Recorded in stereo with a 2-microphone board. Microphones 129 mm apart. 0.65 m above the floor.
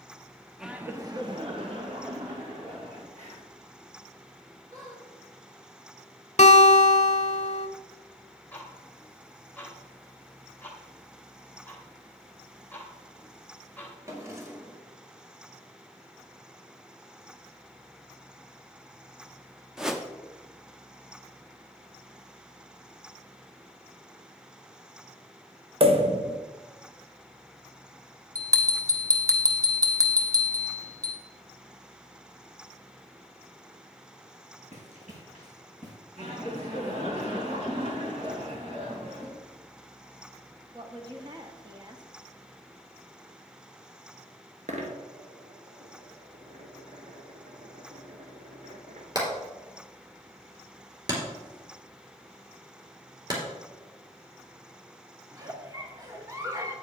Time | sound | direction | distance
0.6 | laughter | 5° right (ahead or behind) | 0.8 m
3.1 | whispering | 65° right (ahead or behind) | 3.5 m
4.7 | a squeak | 30° right (ahead or behind) | 3 m
6.4 | a guitar | 65° left (ahead or behind) | 0.8 m
8.5 | ticking | 15° left (ahead or behind) | 1.4 m
14.1 | a drawer | 25° right (ahead or behind) | 1.5 m
19.8 | a whoosh | 5° right (ahead or behind) | 0.8 m
25.8 | a pop | 45° right (ahead or behind) | 0.7 m
28.4 | a bell | 25° right (ahead or behind) | 0.8 m
34.7 | running footsteps | 60° right (ahead or behind) | 2 m
36.2 | laughter | 55° right (ahead or behind) | 4 m
40.7 | a woman speaking | 35° right (ahead or behind) | 1.1 m
44.7 | a dropped coin | 70° right (ahead or behind) | 1.3 m
49.1 | hammering | 35° right (ahead or behind) | 3 m
55.3 | a giggle | 25° right (ahead or behind) | 1.0 m